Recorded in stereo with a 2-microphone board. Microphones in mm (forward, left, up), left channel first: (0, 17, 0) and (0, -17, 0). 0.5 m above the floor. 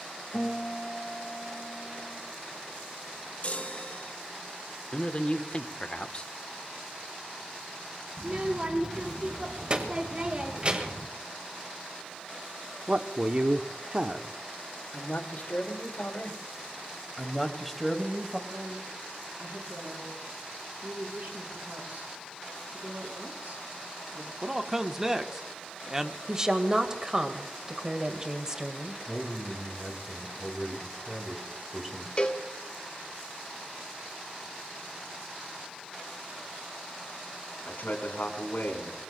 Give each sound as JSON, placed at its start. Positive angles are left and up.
{"t": 0.3, "sound": "a guitar", "side_deg": 60, "distance_m": 3.5}
{"t": 3.4, "sound": "a chime", "side_deg": 45, "distance_m": 1.5}
{"t": 4.9, "sound": "a man speaking", "side_deg": 30, "distance_m": 1.1}
{"t": 8.2, "sound": "a child speaking", "side_deg": -30, "distance_m": 1.8}
{"t": 12.9, "sound": "a man speaking", "side_deg": -25, "distance_m": 0.8}
{"t": 14.9, "sound": "a man speaking", "side_deg": 55, "distance_m": 1.9}
{"t": 17.2, "sound": "a man speaking", "side_deg": 5, "distance_m": 2.0}
{"t": 18.5, "sound": "a woman speaking", "side_deg": -55, "distance_m": 4.0}
{"t": 24.4, "sound": "a man speaking", "side_deg": -15, "distance_m": 1.0}
{"t": 26.3, "sound": "a woman speaking", "side_deg": -20, "distance_m": 1.7}
{"t": 29.1, "sound": "a man speaking", "side_deg": 0, "distance_m": 3.5}
{"t": 32.2, "sound": "a cowbell", "side_deg": 35, "distance_m": 1.0}
{"t": 37.7, "sound": "a man speaking", "side_deg": 75, "distance_m": 4.0}